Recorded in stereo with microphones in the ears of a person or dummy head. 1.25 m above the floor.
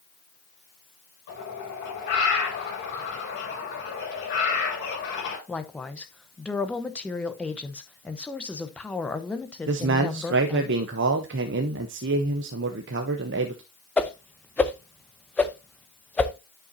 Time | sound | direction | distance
1.3 | a bird | 55° left (ahead or behind) | 7 m
5.5 | a woman speaking | 10° left (ahead or behind) | 0.8 m
9.7 | a man speaking | 55° right (ahead or behind) | 0.7 m
14.0 | a whoosh | 5° left (ahead or behind) | 0.6 m